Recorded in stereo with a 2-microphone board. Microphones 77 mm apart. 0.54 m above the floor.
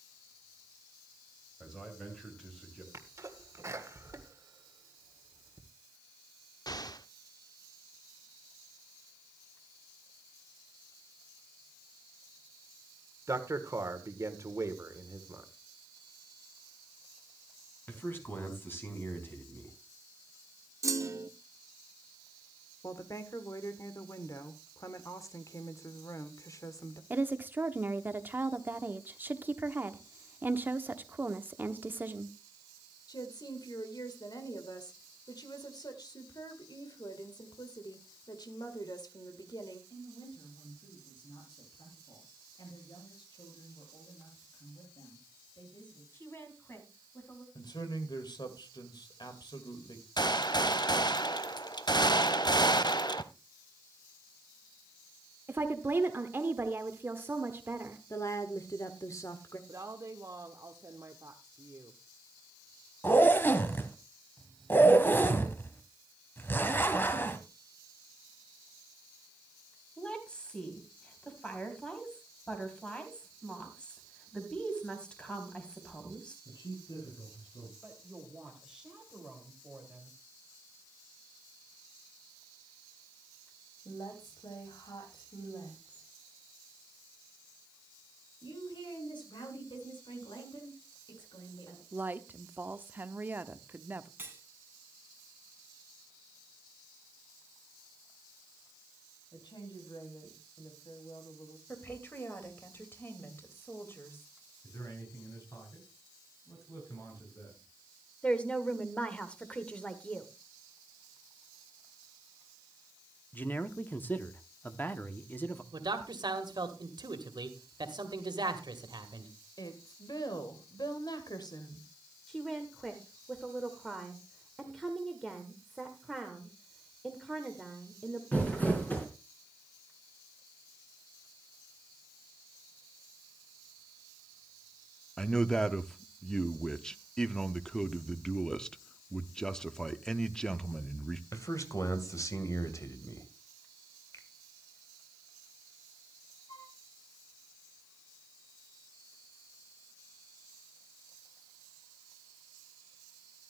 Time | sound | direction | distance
1.6 | a man speaking | 5° left (ahead or behind) | 3 m
2.9 | a sneeze | 40° right (ahead or behind) | 1.5 m
6.7 | an explosion | 55° left (ahead or behind) | 0.5 m
13.3 | a man speaking | 35° right (ahead or behind) | 1.5 m
17.9 | a man speaking | 25° left (ahead or behind) | 3.5 m
20.8 | a clunk | 40° right (ahead or behind) | 0.6 m
22.8 | a woman speaking | 45° left (ahead or behind) | 1.4 m
27.1 | a woman speaking | 25° right (ahead or behind) | 1.0 m
33.1 | a woman speaking | 60° left (ahead or behind) | 1.9 m
39.9 | a woman speaking | 70° left (ahead or behind) | 8.5 m
46.1 | a woman speaking | 30° left (ahead or behind) | 4 m
47.5 | a man speaking | 65° left (ahead or behind) | 2.5 m
50.2 | a gunshot | 65° left (ahead or behind) | 0.7 m
55.5 | a woman speaking | 25° right (ahead or behind) | 1.1 m
58.1 | a woman speaking | 40° left (ahead or behind) | 1.1 m
59.7 | a woman speaking | 40° right (ahead or behind) | 1.1 m
63.0 | a zipper | 30° left (ahead or behind) | 1.4 m
70.0 | a woman speaking | 10° left (ahead or behind) | 3.5 m
76.5 | a man speaking | 80° left | 7 m
77.8 | a woman speaking | 5° right (ahead or behind) | 3 m
83.8 | a woman speaking | 70° left (ahead or behind) | 3 m
88.4 | a woman speaking | 80° left | 6 m
91.9 | a woman speaking | 25° right (ahead or behind) | 0.8 m
94.2 | cutlery clinking | 30° right (ahead or behind) | 3 m
99.3 | a woman speaking | 75° left (ahead or behind) | 3.5 m
101.7 | a woman speaking | 30° left (ahead or behind) | 2.5 m
104.6 | a man speaking | 45° left (ahead or behind) | 8.5 m
108.2 | a woman speaking | 15° left (ahead or behind) | 1.5 m
113.3 | a man speaking | 25° left (ahead or behind) | 1.0 m
115.7 | a man speaking | 65° right (ahead or behind) | 2.0 m
119.6 | a woman speaking | 65° left (ahead or behind) | 1.9 m
122.3 | a woman speaking | 5° left (ahead or behind) | 1.4 m
128.3 | crumpling | 20° left (ahead or behind) | 4 m
135.2 | a man speaking | 10° left (ahead or behind) | 0.7 m
141.3 | a man speaking | 45° left (ahead or behind) | 2 m
144.1 | a finger snap | 55° left (ahead or behind) | 1.8 m
146.5 | a flute | 60° left (ahead or behind) | 9.5 m